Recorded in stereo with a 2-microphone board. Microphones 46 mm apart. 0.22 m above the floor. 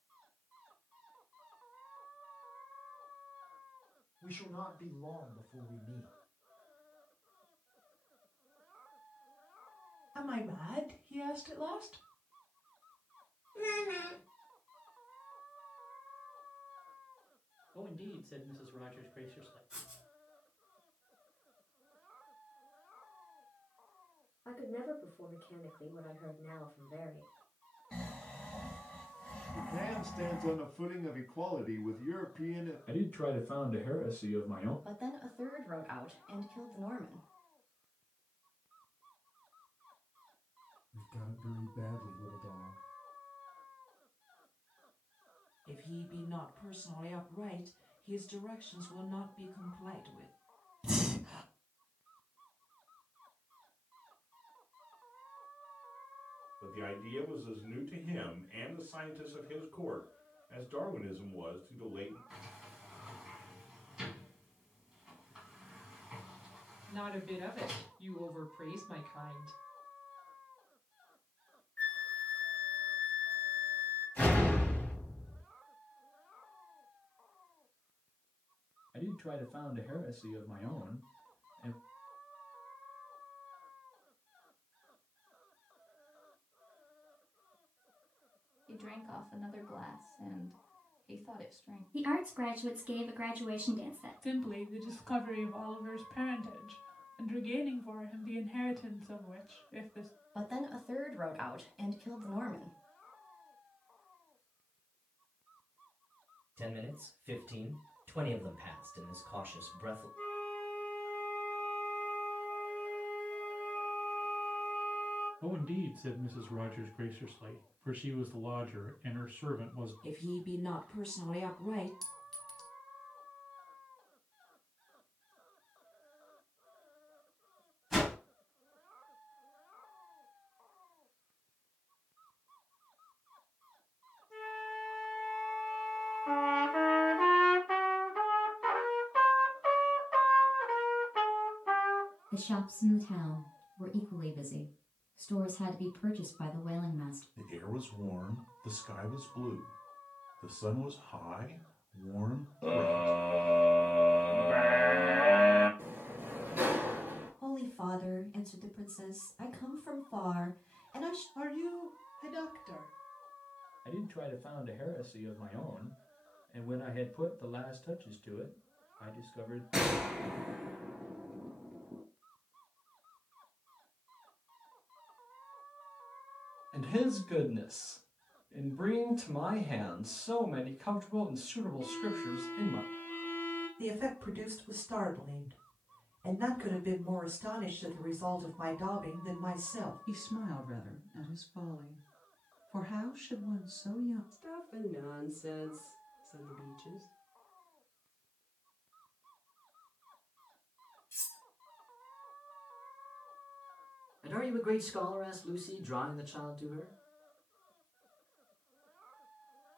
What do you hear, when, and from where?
4.2 s a man speaking: 50° left (ahead or behind), 2 m; by 6.1 s 10° right (ahead or behind), 1.9 m
10.2 s a woman speaking: 20° right (ahead or behind), 2 m
13.6 s a child speaking: 55° left (ahead or behind), 1.8 m
17.7 s a man speaking: 5° left (ahead or behind), 1.6 m
19.7 s writing: 15° right (ahead or behind), 1.7 m
24.4 s a woman speaking: 50° left (ahead or behind), 1.7 m
27.9 s snoring: 15° left (ahead or behind), 1.3 m
29.5 s a man speaking: 10° left (ahead or behind), 1.3 m
32.9 s a man speaking: 30° left (ahead or behind), 1.9 m
34.9 s a woman speaking: 20° right (ahead or behind), 1.1 m
40.9 s a man speaking: 55° left (ahead or behind), 2.5 m
45.7 s a woman speaking: 30° left (ahead or behind), 1.7 m
50.8 s breathing: 15° right (ahead or behind), 0.6 m
56.6 s a man speaking: 35° right (ahead or behind), 2 m
62.3 s a sliding door: 10° right (ahead or behind), 1.2 m
66.9 s a woman speaking: 15° right (ahead or behind), 1.1 m
71.8 s a flute: 30° left (ahead or behind), 1.8 m
74.2 s an explosion: 30° left (ahead or behind), 1.7 m
78.9 s a man speaking: 5° left (ahead or behind), 1.3 m
88.7 s a woman speaking: 5° right (ahead or behind), 1.0 m
91.9 s a woman speaking: 30° right (ahead or behind), 1.4 m
94.2 s a woman speaking: 5° left (ahead or behind), 1.0 m
100.3 s a woman speaking: centre (ahead or behind), 1.0 m
106.6 s a man speaking: 40° right (ahead or behind), 2.0 m
110.2 s a flute: 30° left (ahead or behind), 0.7 m
115.4 s a man speaking: 35° right (ahead or behind), 1.2 m
120.0 s a woman speaking: 15° left (ahead or behind), 1.5 m
122.0 s a clink: 10° left (ahead or behind), 0.8 m
127.9 s a whoosh: centre (ahead or behind), 1.3 m
134.3 s a flute: 15° left (ahead or behind), 0.6 m
136.3 s a trumpet: centre (ahead or behind), 1.4 m
142.3 s a woman speaking: 35° left (ahead or behind), 1.9 m
147.4 s a man speaking: 25° right (ahead or behind), 1.1 m
152.6 s a scream: 20° left (ahead or behind), 1.1 m
155.8 s a sliding door: 50° right (ahead or behind), 0.9 m
157.4 s a woman speaking: 20° left (ahead or behind), 1.0 m
161.3 s a woman speaking: 5° left (ahead or behind), 1.9 m
163.8 s a man speaking: 30° left (ahead or behind), 1.0 m
169.7 s a gunshot: 15° right (ahead or behind), 0.8 m
176.7 s a man speaking: 5° right (ahead or behind), 1.3 m
181.8 s a violin: 50° left (ahead or behind), 1.0 m
183.8 s a woman speaking: 45° right (ahead or behind), 2 m
190.1 s a woman speaking: 10° left (ahead or behind), 1.5 m
194.3 s a woman speaking: 10° right (ahead or behind), 1.8 m
201.1 s cutlery clinking: 65° left (ahead or behind), 1.7 m
204.2 s a man speaking: 10° right (ahead or behind), 1.9 m